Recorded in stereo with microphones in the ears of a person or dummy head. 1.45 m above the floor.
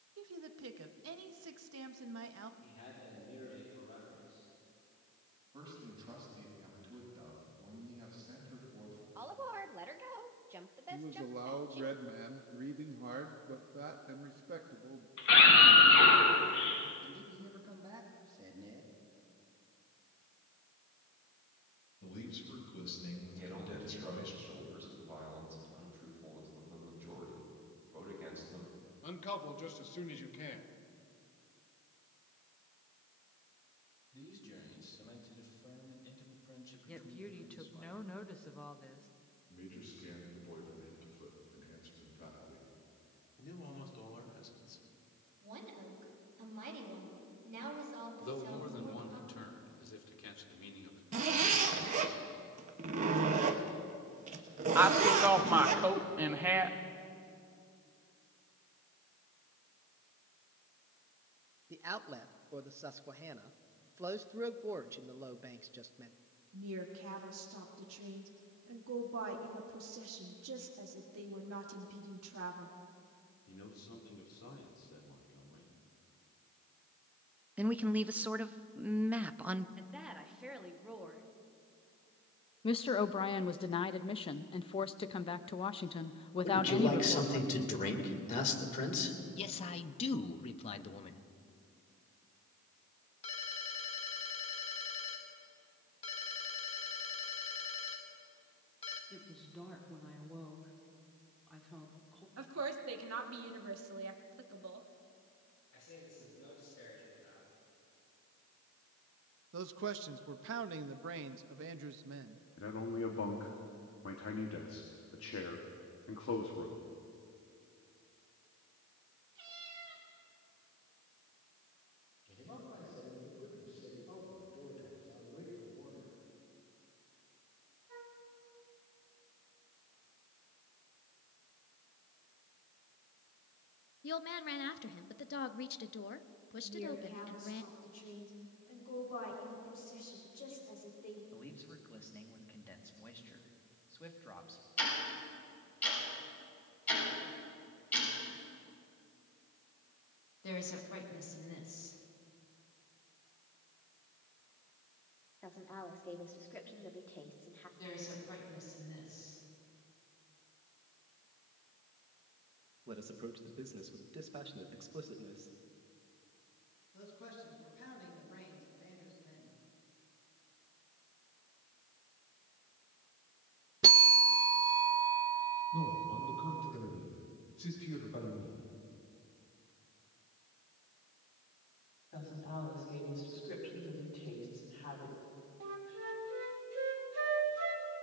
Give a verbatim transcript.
give you the pick of any six stamps in my album. He had them nearly for reference. First, entrust the amplitude dove when ye have sent her forth. All aboard, let her go. Jump the He best, was a jump the best. loud red man, breathing hard, but fat and respectable. And did he ever come back? Said Ned. The leaves were glistening with He had only to shrug his rhododendron. shoulders as violent and untruthful as the majority. Vote against them. Uncouple just as soon as you can. These journeys cemented a firm and intimate friendship Yet between Beauty him and his took no mother. notice of all this. The Major scanned the boy from head to foot and answered emphatically. He knew almost all our peasants. One oak, a mighty one, now resolved to Though sell more than one had turned, as if to catch the meaning of it. I took off my coat and hat. The outlet for the Susquehanna flows through a gorge in the low banks just mentioned. Near cattle stop the trains and go by in a procession just as if they were not impeding travel. He knows something of science, said Montgomery. Then we can leave a sort of map on... At that, I fairly roared. Mister O'Brien was denied admission and forced to come back to Washington without any... Would you like something to drink? Asked the prince. Yes, I do, replied the woman. It was dark when I awoke. I felt cold. Of course, they cannot be universally applicable. I say this is no disparagement, Madame. Those questions were pounding in the brains of Andrew's men. It had only a bunk, my tiny desk, a chair, and clothes room. Gentlemen, I said, you couldn't stay out of doors. I'll wait for water. The old man ran after him, but the dog reached a door, pushed it open, and ran... the trains and go by in a procession just as if they... The leaves were glistening with condensed moisture. Swift drops... There is a frightness in this. Cousin Alice gave us descriptions of your tastes and habits. There is a frightness in this. Let us approach the business with dispassionate explicitness. Those questions were pounding in the brains of Andrew's men. No, on the contrary. Sit here by me. Cousin Alice gave us descriptions of your tastes and habits.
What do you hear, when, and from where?
0.2 s a woman speaking: 80° right, 0.9 m
2.6 s a man speaking: 45° left (ahead or behind), 7 m
5.5 s a man speaking: 25° right (ahead or behind), 7 m
9.2 s a woman speaking: 15° right (ahead or behind), 0.8 m
10.9 s a man speaking: 45° right (ahead or behind), 0.7 m
15.2 s a scream: 70° left (ahead or behind), 6 m
17.0 s a man speaking: 25° right (ahead or behind), 1.8 m
22.0 s a man speaking: 70° left (ahead or behind), 6 m
23.4 s a man speaking: 10° right (ahead or behind), 6 m
29.0 s a man speaking: 40° left (ahead or behind), 1.2 m
34.1 s a man speaking: 25° left (ahead or behind), 3 m
36.9 s a woman speaking: 5° left (ahead or behind), 0.7 m
39.5 s a man speaking: 45° left (ahead or behind), 7 m
43.4 s a man speaking: 55° left (ahead or behind), 3 m
45.4 s a woman speaking: 50° right (ahead or behind), 3.5 m
48.2 s a man speaking: 80° left, 2 m
51.1 s a zipper: 40° right (ahead or behind), 0.9 m
54.8 s a woman speaking: 15° right (ahead or behind), 0.9 m
61.7 s a man speaking: 15° right (ahead or behind), 0.5 m
66.5 s a woman speaking: 80° right, 1.3 m
73.5 s a man speaking: 80° left, 2.5 m
77.6 s a woman speaking: 10° right (ahead or behind), 0.5 m
79.8 s a woman speaking: 5° right (ahead or behind), 1.2 m
82.6 s a woman speaking: 30° left (ahead or behind), 0.5 m
86.4 s a man speaking: 45° left (ahead or behind), 2 m
89.4 s a man speaking: 35° left (ahead or behind), 0.7 m
93.2 s a ringtone: 35° left (ahead or behind), 1.5 m
99.1 s a woman speaking: centre (ahead or behind), 1.6 m
102.4 s a woman speaking: 90° right, 1.5 m
105.7 s a man speaking: 80° left, 6.5 m
109.5 s a man speaking: 70° right (ahead or behind), 0.7 m
112.6 s a man speaking: 70° left (ahead or behind), 1.2 m
119.3 s a cat meowing: 25° right (ahead or behind), 1.5 m
122.2 s a man speaking: 40° left (ahead or behind), 7 m
127.9 s a flute: 65° right (ahead or behind), 2.5 m
134.0 s a woman speaking: 55° left (ahead or behind), 0.6 m
136.6 s a woman speaking: 45° left (ahead or behind), 4 m
141.3 s a man speaking: 10° left (ahead or behind), 1.6 m
144.8 s ticking: 10° left (ahead or behind), 7 m
150.4 s a woman speaking: 65° left (ahead or behind), 1.8 m
155.4 s a woman speaking: 10° left (ahead or behind), 1.5 m
157.8 s a woman speaking: 20° left (ahead or behind), 5 m
162.9 s a man speaking: 30° right (ahead or behind), 1.1 m
166.9 s a man speaking: 60° left (ahead or behind), 6 m
173.8 s a bell: 20° right (ahead or behind), 0.6 m
175.7 s a man speaking: 35° left (ahead or behind), 5.5 m
182.1 s a woman speaking: 45° left (ahead or behind), 7.5 m
185.6 s a flute: 75° right (ahead or behind), 2.5 m